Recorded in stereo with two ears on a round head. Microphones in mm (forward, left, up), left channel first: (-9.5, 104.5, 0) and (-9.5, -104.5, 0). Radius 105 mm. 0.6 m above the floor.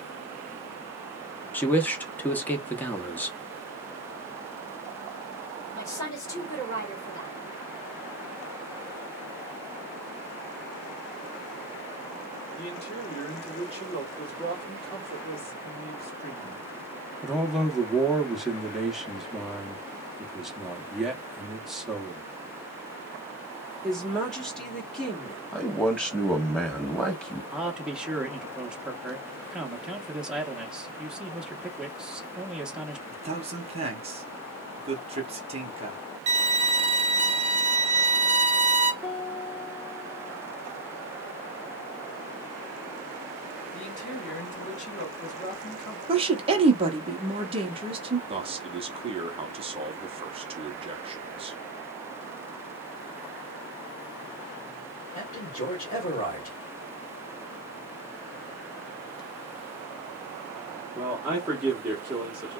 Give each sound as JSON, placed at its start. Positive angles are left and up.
{"t": 1.5, "sound": "a man speaking", "side_deg": 10, "distance_m": 0.7}
{"t": 5.7, "sound": "a woman speaking", "side_deg": 15, "distance_m": 2.0}
{"t": 12.6, "sound": "a man speaking", "side_deg": 25, "distance_m": 1.7}
{"t": 17.2, "sound": "a man speaking", "side_deg": 0, "distance_m": 0.8}
{"t": 23.8, "sound": "a woman speaking", "side_deg": 5, "distance_m": 1.5}
{"t": 25.5, "sound": "a man speaking", "side_deg": 5, "distance_m": 0.7}
{"t": 27.5, "sound": "a man speaking", "side_deg": -5, "distance_m": 0.9}
{"t": 33.1, "sound": "a man speaking", "side_deg": -25, "distance_m": 1.1}
{"t": 36.3, "sound": "a violin", "side_deg": -30, "distance_m": 1.1}
{"t": 39.0, "sound": "a piano", "side_deg": 0, "distance_m": 1.5}
{"t": 43.7, "sound": "a man speaking", "side_deg": 35, "distance_m": 2.5}
{"t": 46.1, "sound": "a woman speaking", "side_deg": -25, "distance_m": 0.9}
{"t": 48.3, "sound": "a man speaking", "side_deg": -25, "distance_m": 0.9}
{"t": 55.1, "sound": "a man speaking", "side_deg": 35, "distance_m": 1.8}
{"t": 61.0, "sound": "a man speaking", "side_deg": -10, "distance_m": 1.1}